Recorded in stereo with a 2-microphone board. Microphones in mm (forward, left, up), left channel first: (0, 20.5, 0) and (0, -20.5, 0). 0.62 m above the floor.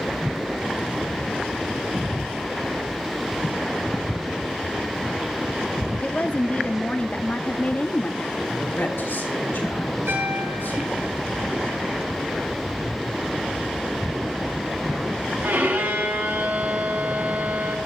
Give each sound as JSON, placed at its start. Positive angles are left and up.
{"t": 6.0, "sound": "a woman speaking", "side_deg": 35, "distance_m": 0.8}
{"t": 8.5, "sound": "a man speaking", "side_deg": 55, "distance_m": 4.5}
{"t": 10.1, "sound": "a piano", "side_deg": -85, "distance_m": 4.5}
{"t": 15.4, "sound": "a violin", "side_deg": -70, "distance_m": 6.0}